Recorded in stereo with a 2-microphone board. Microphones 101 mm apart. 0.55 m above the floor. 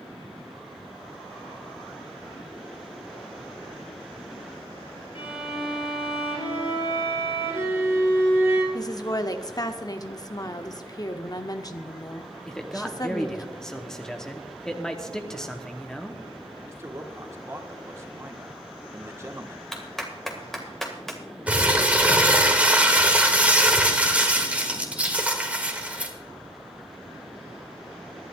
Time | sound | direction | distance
5.2 | a violin | 65° left (ahead or behind) | 7 m
8.7 | a woman speaking | 40° left (ahead or behind) | 0.9 m
12.5 | a man speaking | 5° left (ahead or behind) | 1.0 m
16.6 | a man speaking | 30° right (ahead or behind) | 1.5 m
19.7 | a clap | 5° left (ahead or behind) | 2 m
21.5 | crumpling | 15° right (ahead or behind) | 1.7 m